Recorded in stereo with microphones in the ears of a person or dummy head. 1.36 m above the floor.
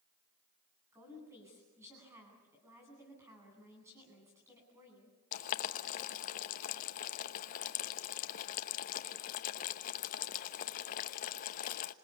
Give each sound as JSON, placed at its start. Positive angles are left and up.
{"t": 0.9, "sound": "a woman speaking", "side_deg": -15, "distance_m": 9.5}
{"t": 5.3, "sound": "boiling", "side_deg": 45, "distance_m": 1.0}